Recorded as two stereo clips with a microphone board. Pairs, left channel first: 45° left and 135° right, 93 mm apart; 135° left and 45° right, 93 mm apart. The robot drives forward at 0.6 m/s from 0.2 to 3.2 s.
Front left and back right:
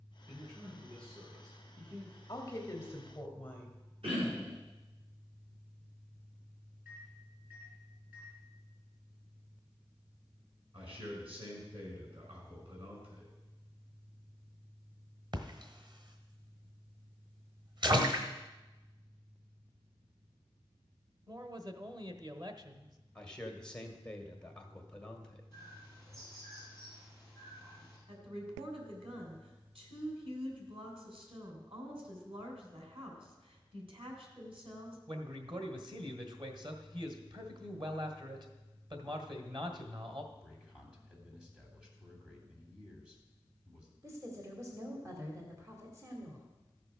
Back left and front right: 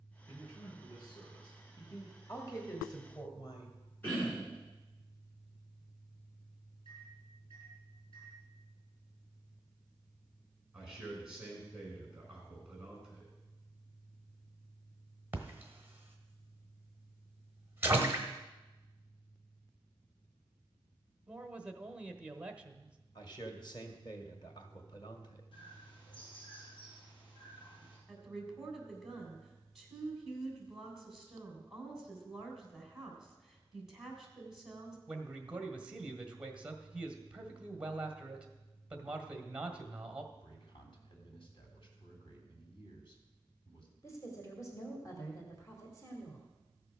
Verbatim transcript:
In return for this service, you can I'll give him some port wine. I share the same fate at the Acqua Pedante. Or was it only at the elections? I shared the same fate at the Acqua Pedante. At the report of the gun, two huge blocks of stone, almost as large as a house, detached themselves. When Grigori Vasilievich wakes up, he is perfectly well after it. But Marfa Ignatyevna... All... Break hunt had been established for a great many years. Was... This visitor was no other than the prophet Samuel.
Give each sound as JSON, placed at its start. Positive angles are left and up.
{"t": 0.3, "sound": "a man speaking", "azimuth_deg": 180, "distance_m": 7.0}
{"t": 2.3, "sound": "a woman speaking", "azimuth_deg": 95, "distance_m": 2.0}
{"t": 4.0, "sound": "throat clearing", "azimuth_deg": -155, "distance_m": 5.5}
{"t": 6.8, "sound": "a microwave", "azimuth_deg": 155, "distance_m": 6.0}
{"t": 10.7, "sound": "a man speaking", "azimuth_deg": -130, "distance_m": 4.5}
{"t": 15.3, "sound": "a splash", "azimuth_deg": -110, "distance_m": 1.2}
{"t": 21.3, "sound": "a man speaking", "azimuth_deg": -115, "distance_m": 1.1}
{"t": 23.1, "sound": "a man speaking", "azimuth_deg": 125, "distance_m": 1.6}
{"t": 25.5, "sound": "a bird", "azimuth_deg": 165, "distance_m": 4.5}
{"t": 28.1, "sound": "a woman speaking", "azimuth_deg": -130, "distance_m": 3.0}
{"t": 35.1, "sound": "a man speaking", "azimuth_deg": -120, "distance_m": 1.7}
{"t": 40.3, "sound": "a man speaking", "azimuth_deg": 145, "distance_m": 3.0}
{"t": 44.0, "sound": "a woman speaking", "azimuth_deg": 180, "distance_m": 2.0}